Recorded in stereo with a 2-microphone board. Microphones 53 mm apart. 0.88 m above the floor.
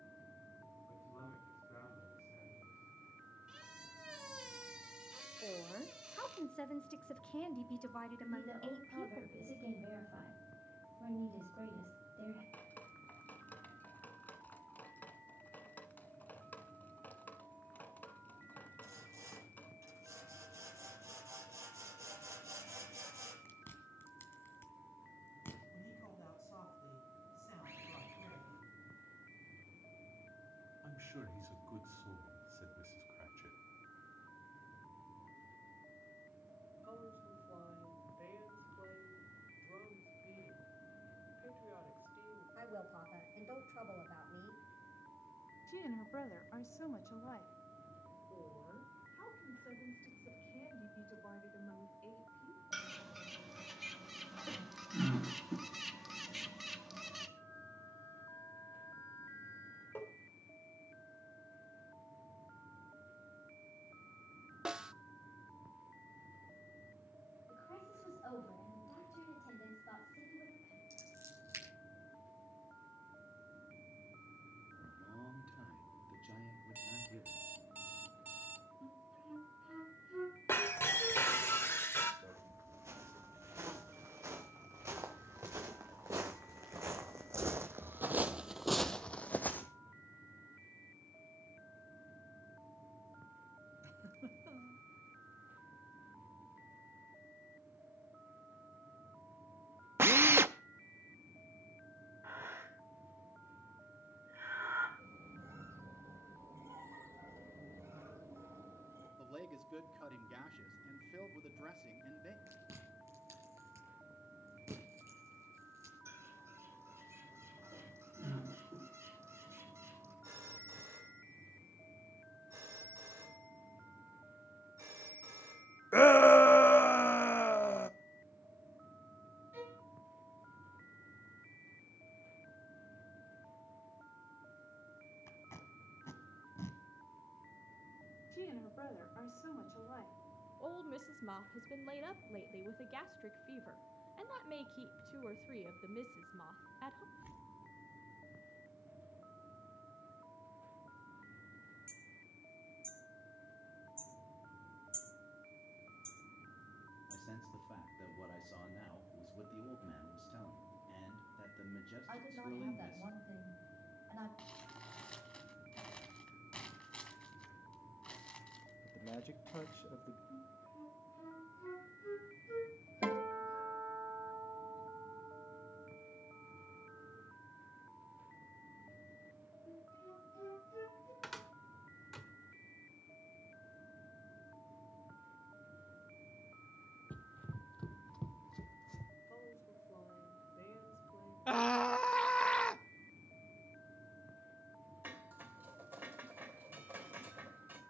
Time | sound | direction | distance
0.9 | a man speaking | 85° left | 10 m
3.5 | a squeak | 15° right (ahead or behind) | 3 m
5.4 | a woman speaking | 25° left (ahead or behind) | 1.3 m
8.2 | a woman speaking | 60° right (ahead or behind) | 5.5 m
12.5 | dripping | 40° left (ahead or behind) | 1.3 m
18.8 | sawing | 85° right | 8 m
23.4 | chewing | 55° left (ahead or behind) | 2 m
25.7 | a man speaking | 85° left | 8.5 m
27.6 | a bird | 60° right (ahead or behind) | 6.5 m
30.8 | a man speaking | 65° right (ahead or behind) | 2.5 m
36.8 | a woman speaking | 45° right (ahead or behind) | 4.5 m
42.5 | a woman speaking | 85° right | 3.5 m
45.7 | a woman speaking | 75° left (ahead or behind) | 1.0 m
48.3 | a woman speaking | 35° left (ahead or behind) | 3.5 m
52.7 | a bird | 5° right (ahead or behind) | 1.6 m
57.4 | a flute | 65° left (ahead or behind) | 6.5 m
60.0 | tapping | 50° left (ahead or behind) | 3 m
64.7 | a snare drum | 15° right (ahead or behind) | 0.5 m
67.5 | a woman speaking | 80° left | 6.5 m
70.9 | scissors | 85° right | 6.5 m
74.8 | a man speaking | 30° right (ahead or behind) | 2 m
76.7 | an alarm clock | 35° right (ahead or behind) | 0.7 m
78.8 | a flute | 15° right (ahead or behind) | 3.5 m
80.5 | breaking glass | 55° left (ahead or behind) | 2.0 m
82.2 | footsteps | 75° right (ahead or behind) | 7.5 m
93.8 | a giggle | 65° right (ahead or behind) | 0.8 m
100.0 | a drill | 55° right (ahead or behind) | 0.6 m
102.2 | breathing | 60° right (ahead or behind) | 3 m
105.0 | a squeak | 85° right | 8.5 m
109.2 | a man speaking | 15° right (ahead or behind) | 1.3 m
112.5 | chewing | 85° right | 5.5 m
116.0 | a bird | 65° right (ahead or behind) | 8.5 m
120.2 | a phone ringing | 80° right | 4 m
125.9 | a shout | 45° left (ahead or behind) | 0.7 m
129.5 | a violin | 45° right (ahead or behind) | 4.5 m
135.3 | tape being pulled | 70° left (ahead or behind) | 1.5 m
138.3 | a woman speaking | 75° left (ahead or behind) | 3 m
140.6 | a woman speaking | 10° right (ahead or behind) | 0.7 m
147.2 | tearing paper | 35° right (ahead or behind) | 5 m
151.9 | hammering | 20° left (ahead or behind) | 4 m
157.1 | a man speaking | 15° left (ahead or behind) | 2.5 m
162.1 | a woman speaking | 75° right (ahead or behind) | 5 m
164.4 | crumpling | 25° left (ahead or behind) | 2.5 m
168.8 | a man speaking | 50° left (ahead or behind) | 1.0 m
170.3 | a flute | 90° left | 5 m
173.0 | a guitar | 35° right (ahead or behind) | 1.9 m
179.7 | a flute | 85° left | 8.5 m
181.2 | a cupboard door | centre (ahead or behind) | 1.6 m
187.1 | running footsteps | 35° left (ahead or behind) | 1.2 m
189.3 | a woman speaking | 60° left (ahead or behind) | 2.5 m
191.5 | a scream | 20° left (ahead or behind) | 0.7 m
195.0 | dishes clattering | 45° right (ahead or behind) | 2.5 m